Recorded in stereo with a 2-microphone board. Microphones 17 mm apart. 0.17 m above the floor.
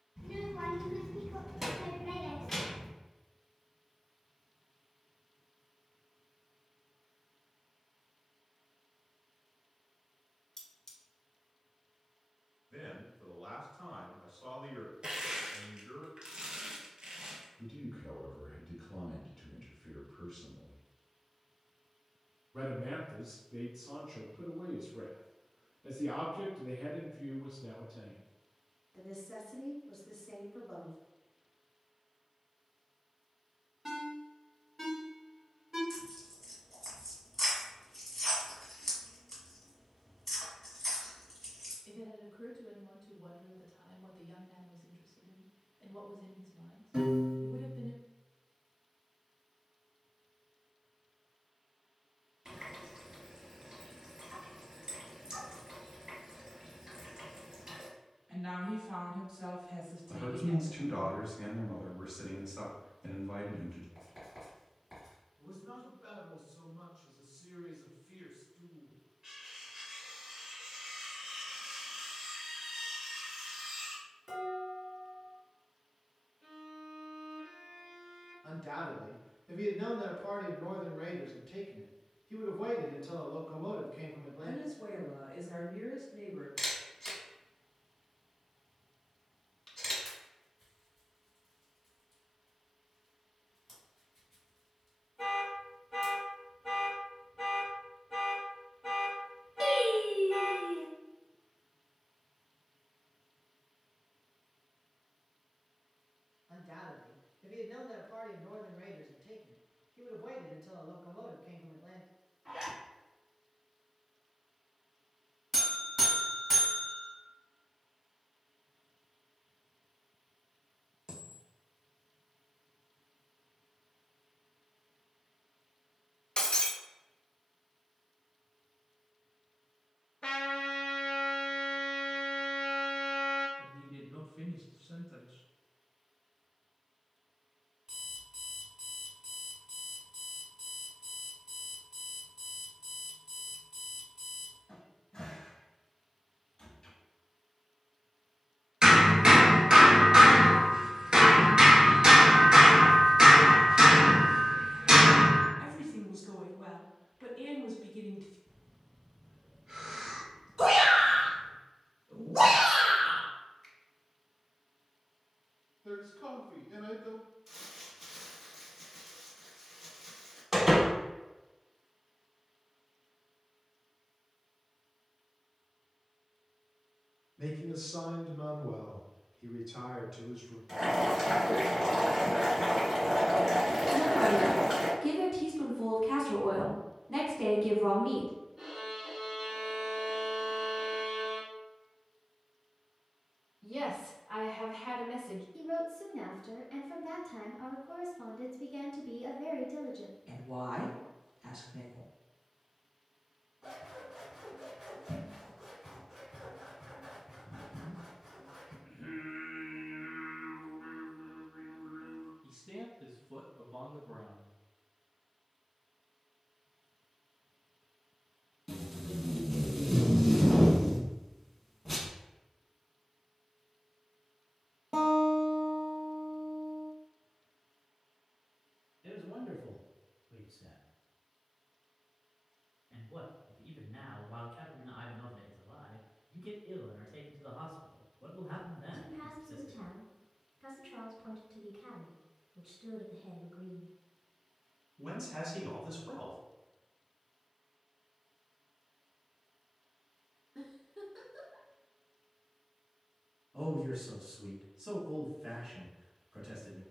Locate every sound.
0.2 s a child speaking: 45° right (ahead or behind), 1.6 m; by 2.9 s 25° left (ahead or behind), 1.0 m
10.6 s cutlery clinking: 25° left (ahead or behind), 0.7 m
12.7 s a man speaking: 35° right (ahead or behind), 1.7 m
15.0 s crushing: 75° right (ahead or behind), 0.7 m
17.6 s a man speaking: centre (ahead or behind), 1.5 m
22.5 s a man speaking: 15° right (ahead or behind), 1.9 m
28.9 s a woman speaking: 15° left (ahead or behind), 1.3 m
33.9 s a ringtone: 20° right (ahead or behind), 1.3 m
35.9 s tearing paper: centre (ahead or behind), 1.0 m
41.9 s a woman speaking: 20° left (ahead or behind), 1.1 m
46.9 s a piano: 50° right (ahead or behind), 1.4 m
52.5 s a running tap: 45° right (ahead or behind), 1.8 m
58.3 s a woman speaking: 50° right (ahead or behind), 1.5 m
60.1 s a man speaking: 15° right (ahead or behind), 1.0 m
64.0 s writing: 20° right (ahead or behind), 1.6 m
65.4 s a man speaking: 30° right (ahead or behind), 1.8 m
69.2 s cutlery clinking: 35° right (ahead or behind), 1.0 m
74.3 s dishes clattering: 30° right (ahead or behind), 1.6 m
76.4 s a violin: 15° left (ahead or behind), 1.9 m
78.4 s a man speaking: 20° left (ahead or behind), 1.1 m
84.4 s a woman speaking: 10° left (ahead or behind), 1.3 m
86.6 s a camera shutter: 25° left (ahead or behind), 0.8 m
90.0 s a pop: 5° right (ahead or behind), 1.9 m
95.2 s an alarm: 10° left (ahead or behind), 1.7 m
99.6 s singing: 30° right (ahead or behind), 0.7 m
106.5 s a man speaking: 25° right (ahead or behind), 1.1 m
112.5 s a zipper: 45° right (ahead or behind), 1.7 m
115.5 s a buzzer: 20° right (ahead or behind), 1.3 m
121.1 s a dropped coin: 60° right (ahead or behind), 0.6 m
126.4 s breaking glass: 65° left (ahead or behind), 0.5 m
130.2 s a trumpet: 70° left (ahead or behind), 0.5 m
133.6 s a woman speaking: 15° right (ahead or behind), 1.1 m
137.9 s an alarm clock: 40° right (ahead or behind), 1.1 m
144.7 s a cupboard door: 50° left (ahead or behind), 0.8 m
148.8 s hammering: 55° right (ahead or behind), 0.9 m
155.6 s a woman speaking: 15° left (ahead or behind), 1.1 m
158.5 s breathing: 55° right (ahead or behind), 1.4 m
160.6 s a shout: 45° right (ahead or behind), 1.5 m
163.6 s a finger snap: 20° left (ahead or behind), 0.8 m
165.8 s a man speaking: 5° left (ahead or behind), 1.1 m
167.5 s crumpling: 20° right (ahead or behind), 1.3 m
170.5 s a door slam: 20° right (ahead or behind), 0.8 m
177.4 s a man speaking: 30° right (ahead or behind), 1.3 m
180.7 s boiling: 10° right (ahead or behind), 1.6 m
183.9 s a woman speaking: centre (ahead or behind), 1.1 m
188.6 s a violin: 35° right (ahead or behind), 1.0 m
193.6 s a woman speaking: 20° right (ahead or behind), 1.4 m
195.5 s a woman speaking: 20° left (ahead or behind), 1.2 m
200.3 s a woman speaking: 40° right (ahead or behind), 1.3 m
203.6 s scissors: 35° right (ahead or behind), 1.9 m
208.8 s singing: 25° left (ahead or behind), 1.0 m
212.4 s a man speaking: 50° right (ahead or behind), 1.6 m
218.7 s tape being pulled: centre (ahead or behind), 0.5 m
224.9 s a guitar: 40° right (ahead or behind), 0.6 m
229.0 s a man speaking: 30° right (ahead or behind), 2.0 m
232.9 s a man speaking: 35° right (ahead or behind), 1.8 m
238.9 s a woman speaking: 35° right (ahead or behind), 1.8 m
245.0 s a man speaking: 30° right (ahead or behind), 1.7 m
250.6 s a giggle: 25° right (ahead or behind), 1.0 m
253.5 s a man speaking: 50° right (ahead or behind), 1.5 m